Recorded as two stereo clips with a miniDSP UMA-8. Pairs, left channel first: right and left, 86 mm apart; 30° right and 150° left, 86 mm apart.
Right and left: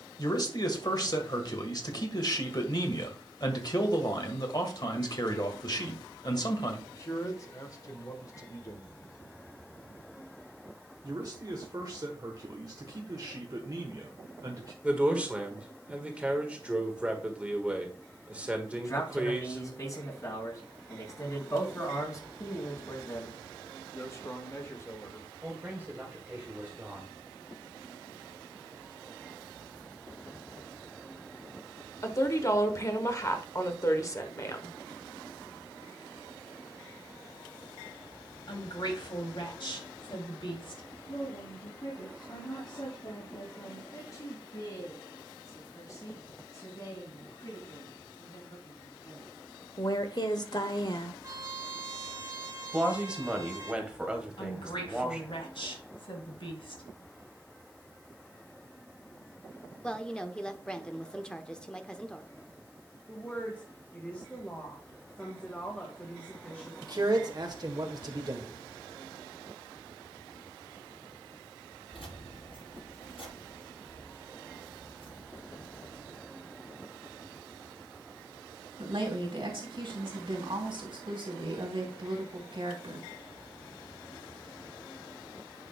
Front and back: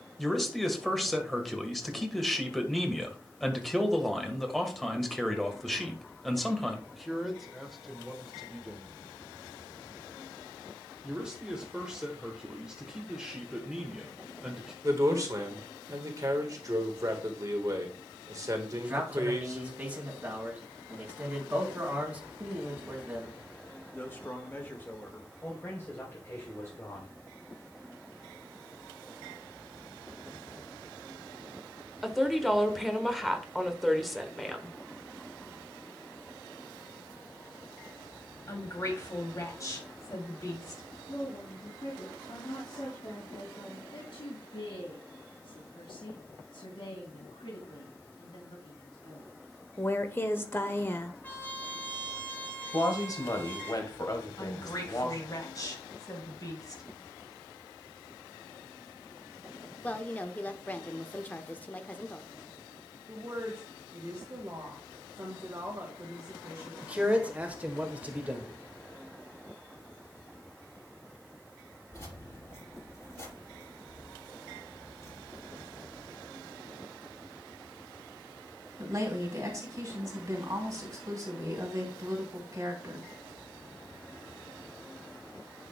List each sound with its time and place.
0.2 s a man speaking: 120° right, 1.8 m
6.9 s a man speaking: 120° right, 1.4 m
11.0 s a man speaking: 70° left, 1.4 m
14.8 s a man speaking: 155° left, 1.6 m
18.7 s a man speaking: 140° right, 3 m
23.9 s a man speaking: 75° right, 1.6 m
25.4 s a man speaking: 25° left, 2 m
32.0 s a woman speaking: 120° right, 1.2 m
38.5 s a woman speaking: 75° right, 3 m
41.1 s a woman speaking: 70° right, 3 m
43.9 s a woman speaking: 45° right, 3.5 m
49.8 s a woman speaking: 85° right, 1.1 m
51.2 s a trumpet: 35° left, 2.5 m
52.7 s a woman speaking: 10° left, 1.8 m
54.4 s a woman speaking: 75° right, 2.5 m
59.8 s a woman speaking: 35° right, 0.8 m
63.1 s a woman speaking: 160° right, 2 m
66.8 s a man speaking: 80° left, 1.4 m
71.9 s keys jangling: 90° right, 7 m
78.8 s a woman speaking: 100° left, 3 m